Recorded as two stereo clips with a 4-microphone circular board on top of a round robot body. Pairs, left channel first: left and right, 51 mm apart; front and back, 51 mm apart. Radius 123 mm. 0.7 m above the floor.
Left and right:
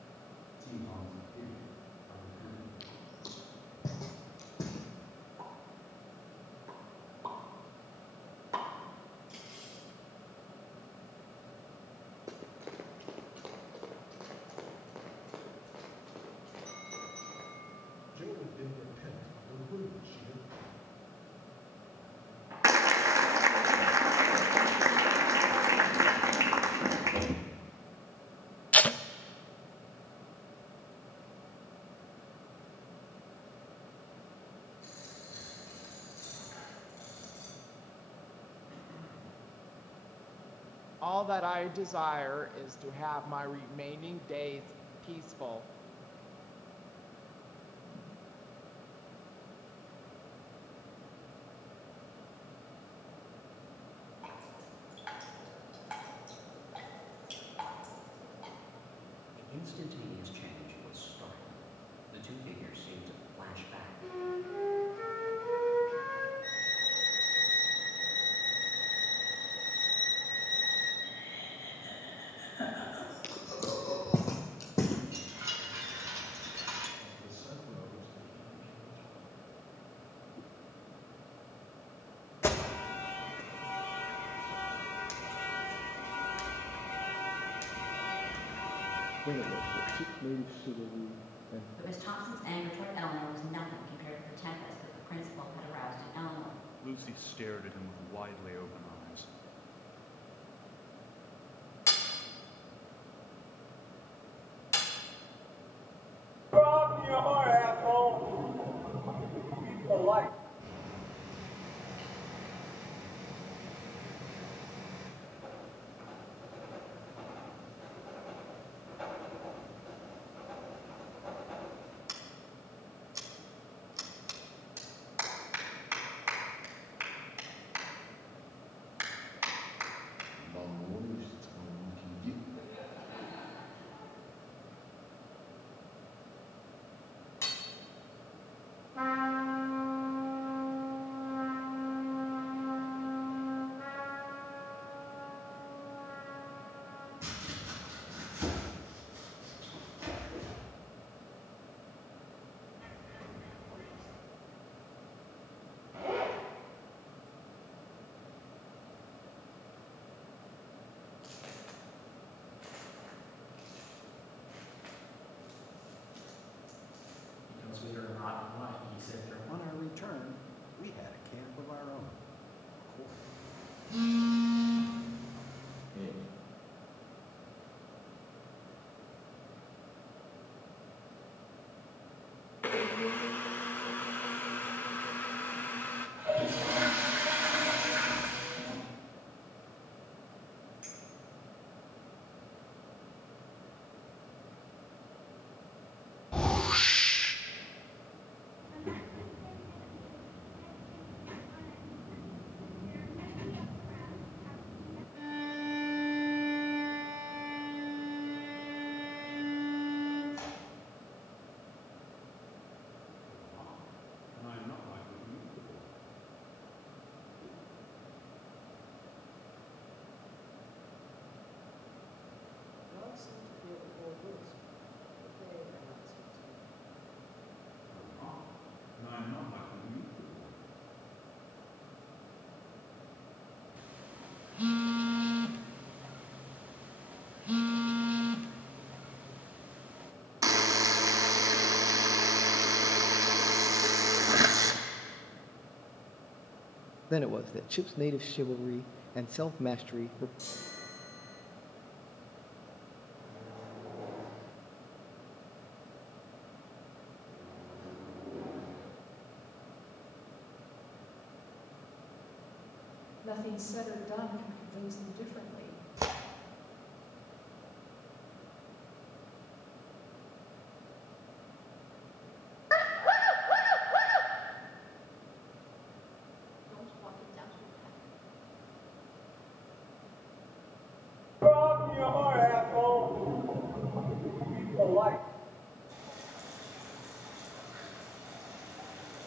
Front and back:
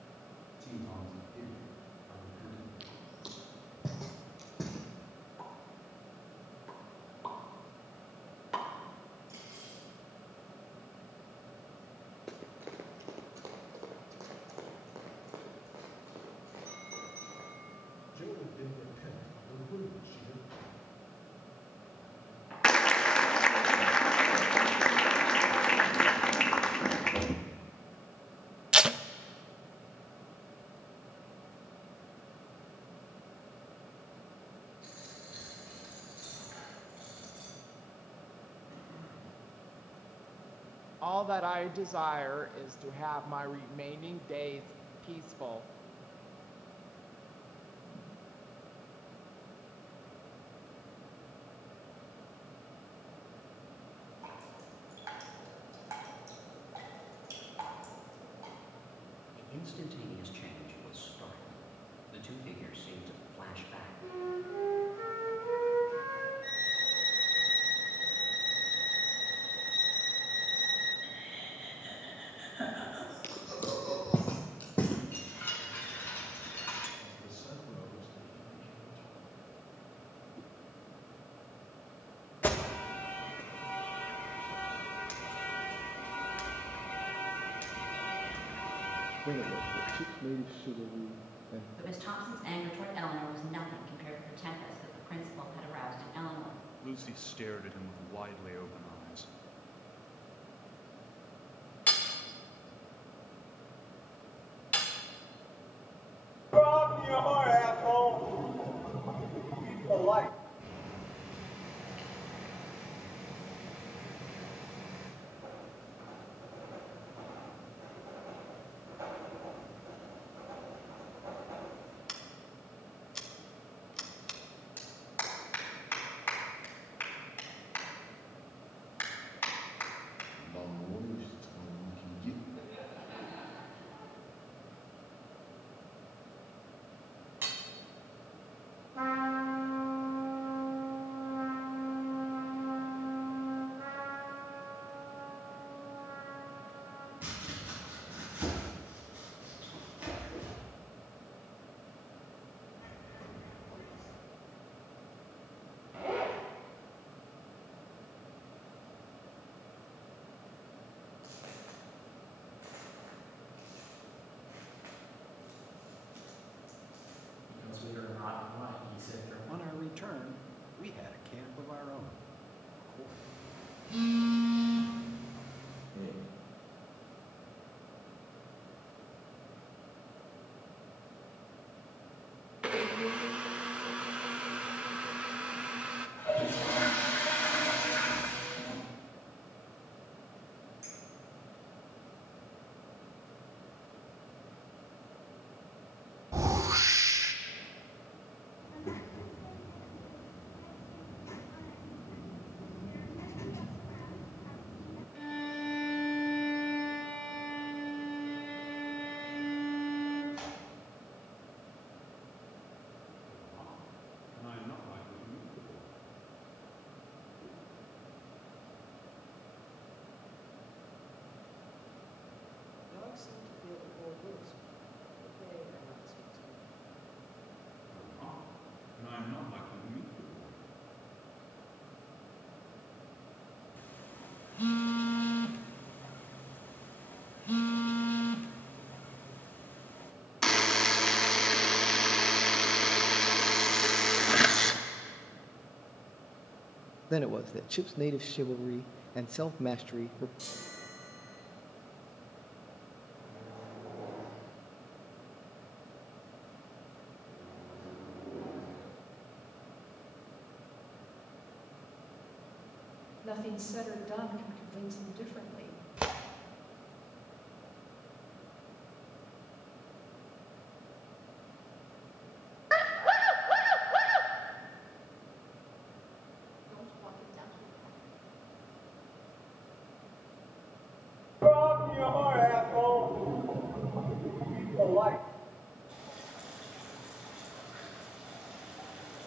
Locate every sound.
0.6 s a man speaking: 100° left, 9 m
2.8 s footsteps: 115° left, 1.6 m; by 4.9 s 90° left, 3 m
5.4 s a pop: 100° right, 3 m
9.3 s cutlery clinking: 165° right, 8.5 m
12.3 s running footsteps: 80° right, 0.7 m; by 17.5 s 165° right, 6 m
16.6 s a clink: 160° left, 7 m
18.1 s a man speaking: 40° right, 3 m
20.5 s a drawer: 90° right, 6 m
22.6 s a clap: 75° right, 1.0 m
28.7 s tape being pulled: 120° left, 0.6 m
34.8 s a dropped coin: 115° left, 7.5 m
38.7 s throat clearing: 155° right, 5.5 m
41.0 s a woman speaking: 145° right, 0.7 m
47.9 s a thud: 75° right, 6 m
54.2 s dripping: 155° right, 3.5 m
59.4 s a man speaking: 70° right, 4 m
64.0 s a flute: straight behind, 8 m
66.4 s a violin: 135° left, 6 m
71.0 s laughter: 105° left, 9 m
73.2 s footsteps: 45° left, 0.8 m; by 75.0 s 65° left, 1.8 m
75.1 s a chime: 55° right, 1.4 m
77.0 s a man speaking: 75° right, 6 m
80.4 s a whoosh: 95° left, 1.6 m
82.4 s an alarm: 55° left, 2 m
89.2 s a man speaking: 115° left, 1.0 m
91.8 s a woman speaking: 110° left, 5 m
96.8 s a man speaking: 55° left, 1.3 m
101.9 s hammering: 60° left, 2 m
106.5 s a shout: 65° right, 0.6 m
110.6 s boiling: 110° right, 4.5 m
115.2 s writing: 165° right, 7 m
122.1 s scissors: 80° right, 1.4 m
124.8 s a clap: 55° right, 4 m
130.4 s a man speaking: 65° right, 3.5 m
132.6 s laughter: 120° left, 7.5 m
137.4 s hammering: 130° left, 1.5 m
138.9 s a trumpet: 150° right, 3 m
143.8 s a trumpet: 150° left, 3.5 m
147.2 s chopping: 125° right, 6.5 m
152.8 s a bird: 20° right, 2 m
155.9 s a zipper: 120° right, 3 m
161.2 s footsteps: 175° right, 5 m; by 167.3 s 125° right, 6.5 m
167.5 s a man speaking: 150° left, 8 m
169.5 s a man speaking: 105° left, 1.5 m
173.1 s a phone buzzing: 115° right, 3.5 m
175.9 s a man speaking: 170° right, 3 m
182.6 s a blender: 120° left, 1.4 m
186.2 s a toilet flushing: 50° right, 4 m
190.8 s a clink: 160° right, 5 m
196.3 s a whoosh: 165° left, 0.8 m
198.6 s a child speaking: 35° right, 0.8 m
205.2 s a violin: 85° right, 2.5 m
210.3 s tearing paper: 110° left, 6.5 m
213.3 s a man speaking: 60° left, 2.5 m
217.4 s a whoosh: 100° right, 3.5 m
222.8 s a man speaking: 100° right, 2.5 m
227.9 s a man speaking: 85° left, 7.5 m
233.8 s a phone buzzing: 40° right, 1.0 m
240.4 s a buzzer: 80° right, 0.7 m
247.1 s a man speaking: 55° left, 0.7 m
250.4 s a chime: 95° left, 6 m
253.2 s a microwave: 130° right, 3 m
257.3 s a microwave: 135° right, 8 m
263.2 s a woman speaking: 85° left, 4 m
266.0 s tearing paper: 110° right, 0.6 m
272.7 s a scream: 90° left, 0.8 m
276.7 s a woman speaking: 155° left, 3.5 m
281.4 s a shout: 130° right, 0.5 m
285.9 s dripping: 110° right, 4.5 m